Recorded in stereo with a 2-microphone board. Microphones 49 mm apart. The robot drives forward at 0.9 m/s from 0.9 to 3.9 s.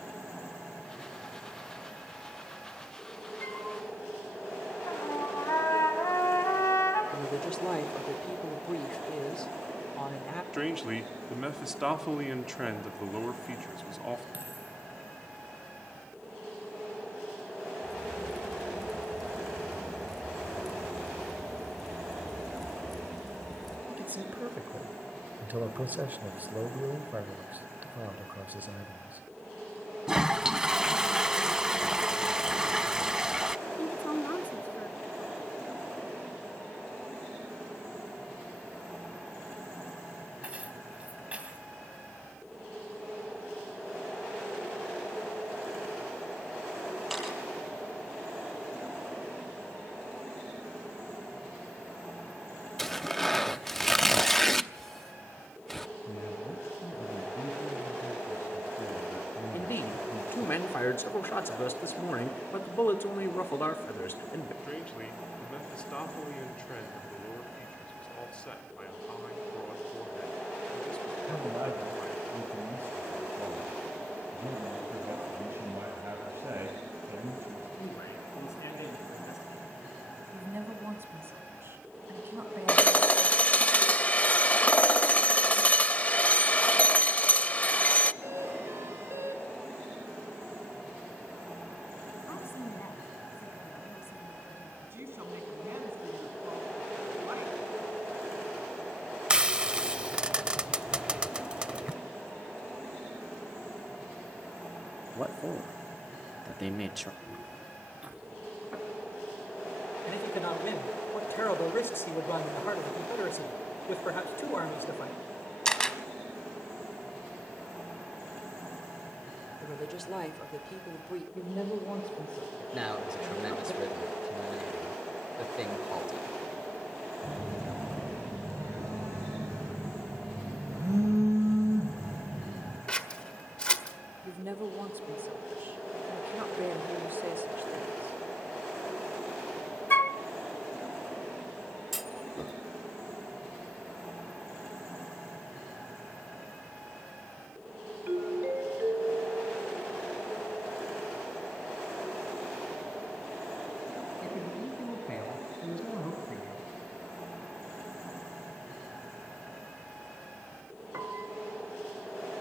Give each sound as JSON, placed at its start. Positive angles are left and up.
{"t": 3.4, "sound": "a flute", "side_deg": 50, "distance_m": 3.5}
{"t": 4.9, "sound": "a trumpet", "side_deg": 75, "distance_m": 3.0}
{"t": 7.1, "sound": "a woman speaking", "side_deg": 20, "distance_m": 1.6}
{"t": 10.5, "sound": "a man speaking", "side_deg": -10, "distance_m": 1.4}
{"t": 14.3, "sound": "a dropped coin", "side_deg": -40, "distance_m": 5.0}
{"t": 17.8, "sound": "a crack", "side_deg": 0, "distance_m": 3.5}
{"t": 23.9, "sound": "a man speaking", "side_deg": -40, "distance_m": 1.8}
{"t": 30.1, "sound": "a toilet flushing", "side_deg": -15, "distance_m": 0.5}
{"t": 33.7, "sound": "a woman speaking", "side_deg": 35, "distance_m": 1.0}
{"t": 40.4, "sound": "keys jangling", "side_deg": -25, "distance_m": 3.5}
{"t": 47.1, "sound": "a camera shutter", "side_deg": 5, "distance_m": 6.0}
{"t": 52.8, "sound": "tearing paper", "side_deg": 5, "distance_m": 0.7}
{"t": 56.1, "sound": "a man speaking", "side_deg": 65, "distance_m": 3.0}
{"t": 59.5, "sound": "a man speaking", "side_deg": 50, "distance_m": 1.3}
{"t": 64.6, "sound": "a man speaking", "side_deg": 20, "distance_m": 1.9}
{"t": 71.3, "sound": "a man speaking", "side_deg": -60, "distance_m": 3.5}
{"t": 77.8, "sound": "a man speaking", "side_deg": 80, "distance_m": 7.5}
{"t": 80.3, "sound": "a woman speaking", "side_deg": -55, "distance_m": 3.5}
{"t": 82.7, "sound": "hammering", "side_deg": 30, "distance_m": 0.6}
{"t": 88.2, "sound": "a doorbell", "side_deg": -55, "distance_m": 7.0}
{"t": 92.3, "sound": "a woman speaking", "side_deg": 55, "distance_m": 4.0}
{"t": 94.8, "sound": "a woman speaking", "side_deg": -55, "distance_m": 5.0}
{"t": 99.3, "sound": "frying", "side_deg": -20, "distance_m": 0.6}
{"t": 105.2, "sound": "a man speaking", "side_deg": 0, "distance_m": 0.9}
{"t": 107.2, "sound": "footsteps", "side_deg": -25, "distance_m": 3.0}
{"t": 110.1, "sound": "a man speaking", "side_deg": 55, "distance_m": 2.0}
{"t": 115.7, "sound": "a camera shutter", "side_deg": 10, "distance_m": 1.6}
{"t": 119.6, "sound": "a woman speaking", "side_deg": 5, "distance_m": 1.9}
{"t": 121.3, "sound": "a woman speaking", "side_deg": 25, "distance_m": 1.8}
{"t": 122.7, "sound": "a man speaking", "side_deg": -20, "distance_m": 2.0}
{"t": 127.2, "sound": "a phone buzzing", "side_deg": -85, "distance_m": 5.5}
{"t": 132.9, "sound": "scissors", "side_deg": 25, "distance_m": 1.4}
{"t": 134.2, "sound": "a woman speaking", "side_deg": -45, "distance_m": 1.1}
{"t": 139.9, "sound": "a flute", "side_deg": 45, "distance_m": 0.6}
{"t": 141.9, "sound": "a clunk", "side_deg": 0, "distance_m": 0.7}
{"t": 148.1, "sound": "a doorbell", "side_deg": -50, "distance_m": 2.0}
{"t": 154.2, "sound": "a man speaking", "side_deg": 20, "distance_m": 4.0}
{"t": 160.9, "sound": "a piano", "side_deg": -70, "distance_m": 1.4}